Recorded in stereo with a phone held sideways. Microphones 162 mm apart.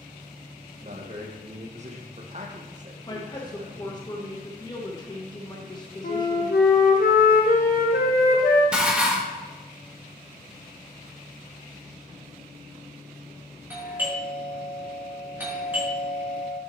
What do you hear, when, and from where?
0.8 s a man speaking: 50° right (ahead or behind), 1.0 m
3.1 s a woman speaking: 25° left (ahead or behind), 1.1 m
6.0 s a flute: 55° left (ahead or behind), 1.0 m
8.7 s dishes clattering: 5° right (ahead or behind), 1.0 m
13.7 s a doorbell: 10° right (ahead or behind), 1.9 m